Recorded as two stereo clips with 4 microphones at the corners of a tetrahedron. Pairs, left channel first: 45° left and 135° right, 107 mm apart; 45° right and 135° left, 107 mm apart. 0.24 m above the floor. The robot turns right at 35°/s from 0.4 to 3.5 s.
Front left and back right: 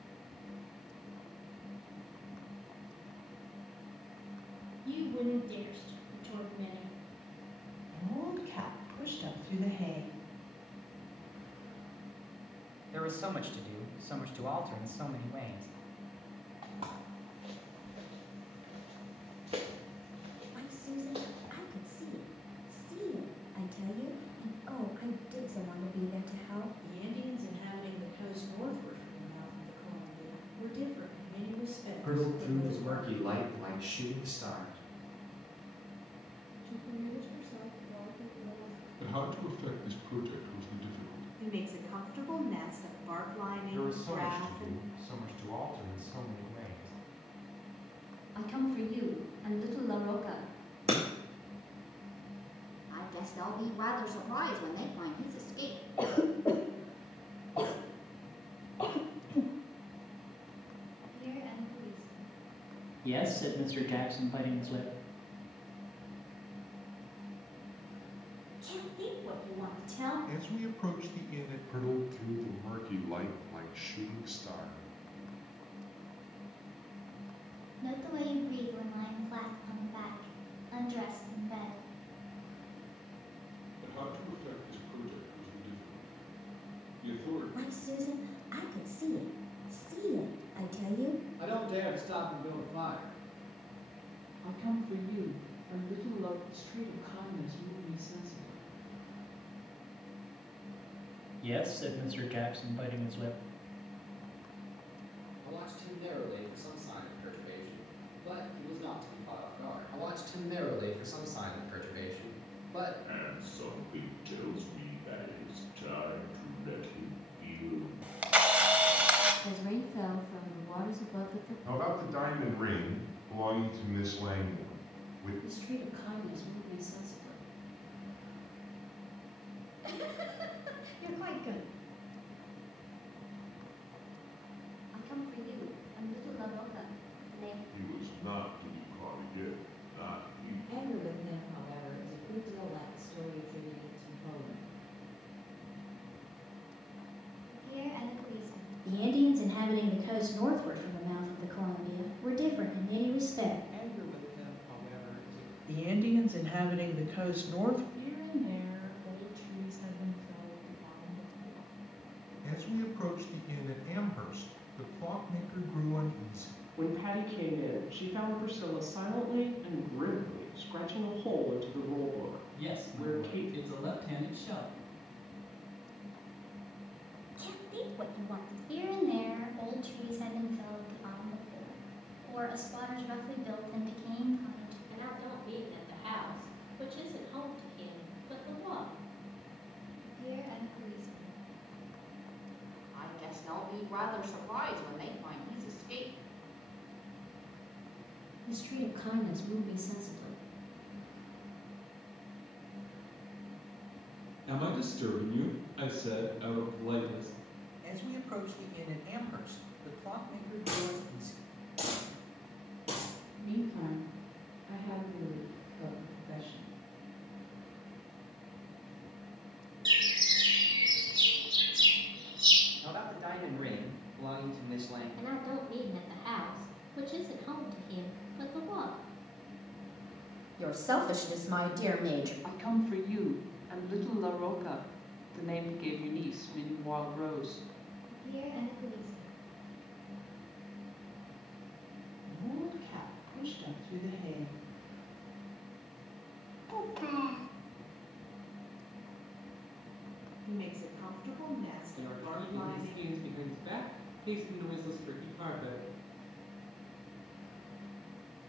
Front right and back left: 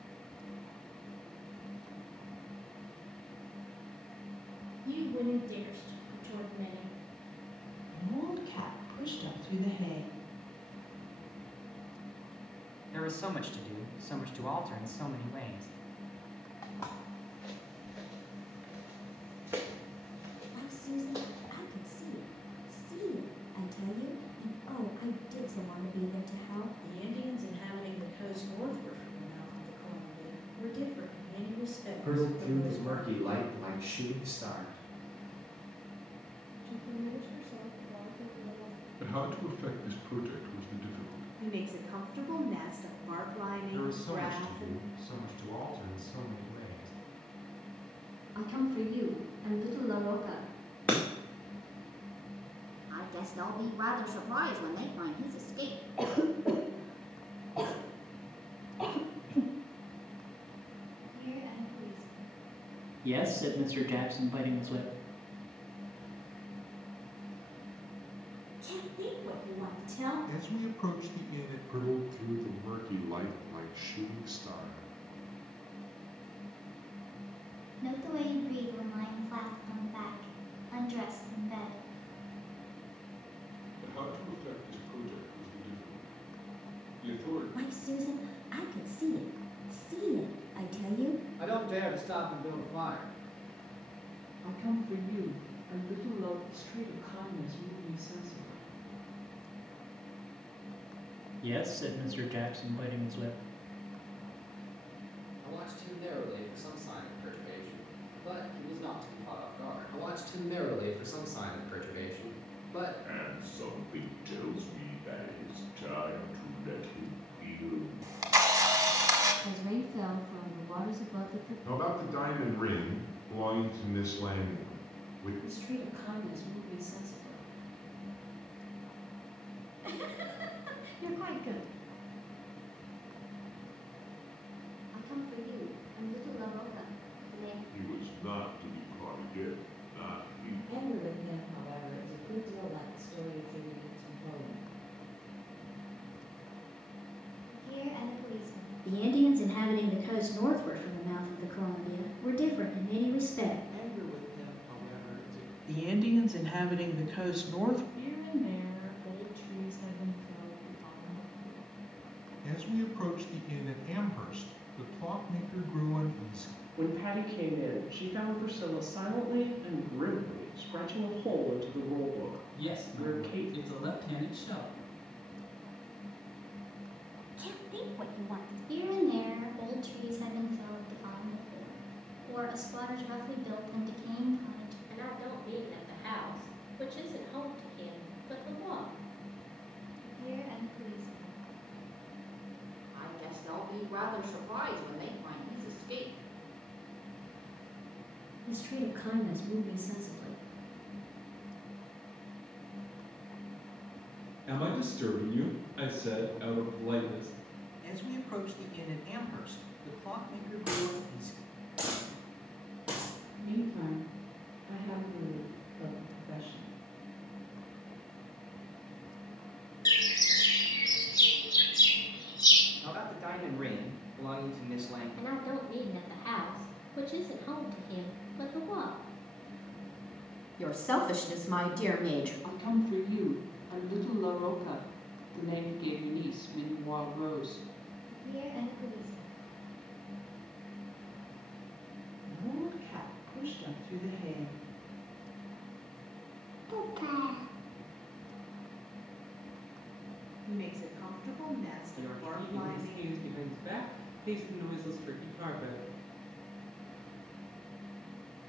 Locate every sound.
4.8 s a woman speaking: 165° right, 3 m
7.9 s a woman speaking: 75° right, 1.9 m
12.9 s a man speaking: 105° right, 0.9 m
16.6 s footsteps: 110° right, 1.6 m; by 21.5 s 175° right, 3.5 m
20.5 s a woman speaking: 65° right, 1.4 m
26.8 s a woman speaking: 135° right, 3 m
32.0 s a man speaking: 175° right, 2.5 m
36.6 s a woman speaking: 165° right, 3.5 m
39.0 s a man speaking: 155° right, 1.7 m
41.4 s a woman speaking: 160° left, 2 m
43.7 s a man speaking: 60° right, 1.7 m
48.4 s a woman speaking: 135° left, 1.9 m
50.9 s breaking glass: 120° right, 2 m
52.9 s a woman speaking: 95° left, 1.7 m
56.0 s a cough: 65° left, 1.0 m
61.0 s a woman speaking: 145° left, 1.4 m
63.0 s a man speaking: 105° left, 1.9 m
68.6 s a woman speaking: 175° right, 2 m
70.3 s a man speaking: 25° right, 1.2 m
71.7 s a man speaking: 140° left, 1.4 m
77.8 s a woman speaking: 140° right, 2.0 m
83.8 s a man speaking: 140° right, 4 m
87.5 s a woman speaking: 155° right, 1.1 m
91.4 s a man speaking: 145° right, 2.5 m
94.4 s a woman speaking: 160° right, 3 m
96.5 s a woman speaking: 145° right, 3 m
101.4 s a man speaking: 150° left, 1.3 m
105.4 s a man speaking: 165° right, 4 m
109.9 s a man speaking: 100° right, 2 m
113.0 s a man speaking: 150° right, 3.5 m
118.0 s a camera shutter: 155° left, 0.7 m
119.4 s a woman speaking: 100° left, 1.7 m
121.7 s a man speaking: 95° right, 2 m
125.4 s a woman speaking: 165° right, 4 m
129.6 s a giggle: 170° right, 1.2 m
134.9 s a woman speaking: 150° left, 1.8 m
137.7 s a man speaking: 110° right, 2.0 m
140.7 s a woman speaking: 160° right, 2.5 m
147.5 s a woman speaking: 80° right, 1.9 m
148.8 s a woman speaking: 110° right, 1.9 m
153.7 s a woman speaking: 155° left, 1.7 m
155.7 s a woman speaking: 155° right, 0.9 m
158.0 s a woman speaking: 105° right, 1.2 m
162.4 s a man speaking: 25° left, 1.2 m
166.8 s a woman speaking: 175° left, 2.5 m
172.6 s a man speaking: 65° right, 2 m
177.4 s a woman speaking: 175° right, 1.0 m
178.7 s a woman speaking: 155° left, 1.9 m
184.9 s a woman speaking: 130° right, 3 m
190.0 s a woman speaking: 170° right, 1.9 m
192.9 s a woman speaking: 145° left, 2.5 m
198.5 s a woman speaking: 155° right, 2.5 m
204.5 s a man speaking: 155° right, 2.5 m
207.8 s a man speaking: 110° right, 1.3 m
210.7 s a dropped coin: 145° right, 3.5 m
213.4 s a woman speaking: 175° right, 2 m
219.8 s a bird: 95° right, 1.0 m
222.8 s a man speaking: 145° right, 2 m
225.2 s a woman speaking: 115° right, 1.8 m
230.6 s a woman speaking: 115° right, 1.4 m
232.4 s a woman speaking: 55° right, 1.7 m
238.1 s a woman speaking: 165° right, 3.5 m
242.2 s a woman speaking: 160° right, 2.5 m
246.7 s a child speaking: 130° left, 1.4 m
250.4 s a woman speaking: 135° right, 3 m
252.0 s a man speaking: 175° right, 2.5 m